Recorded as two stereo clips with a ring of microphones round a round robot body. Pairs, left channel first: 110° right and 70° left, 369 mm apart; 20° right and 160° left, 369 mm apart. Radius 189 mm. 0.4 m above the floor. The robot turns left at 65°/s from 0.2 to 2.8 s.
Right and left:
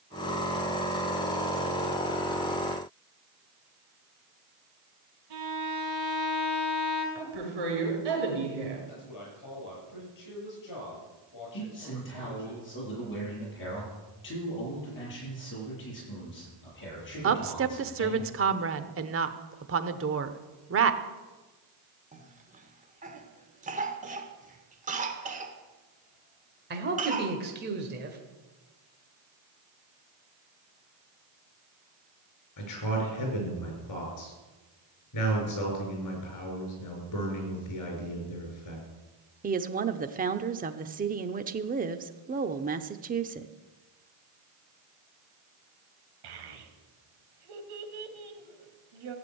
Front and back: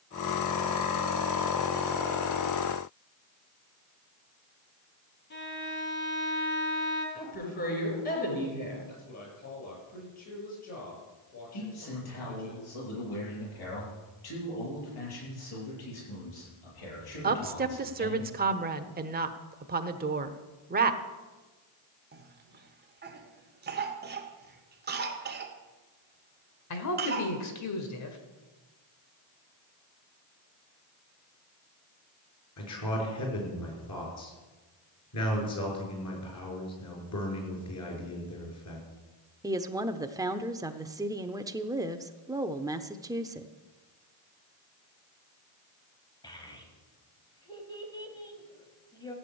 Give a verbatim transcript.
I prefer your ebony hair. That's what I call a pretty cheerless job, washing Sheets and park towels, a benches. little wearing apparel, two old-fashioned silver teaspoons, a pair of sugar Up stepped tongs, the servant's and comrade and knocked upon the door. Rat! I hope you'll be excused if. I trod heaven in my thoughts, now exulting in my powers, now burning with the idea of their effect. He is one of the founders of the city in which he lives, Lowell, Massachusetts.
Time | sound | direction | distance
5.3 | a violin | 40° left | 3 m
7.2 | a woman speaking | 45° left | 6 m
8.9 | a man speaking | 70° right | 8 m
11.5 | a man speaking | 50° right | 9 m
17.2 | a woman speaking | 105° left | 1.0 m
22.1 | a cough | 120° left | 1.6 m
26.7 | a man speaking | 10° left | 1.8 m
32.6 | a man speaking | 70° right | 5.5 m
39.4 | a woman speaking | 90° left | 0.8 m
46.2 | a child speaking | 55° left | 2.5 m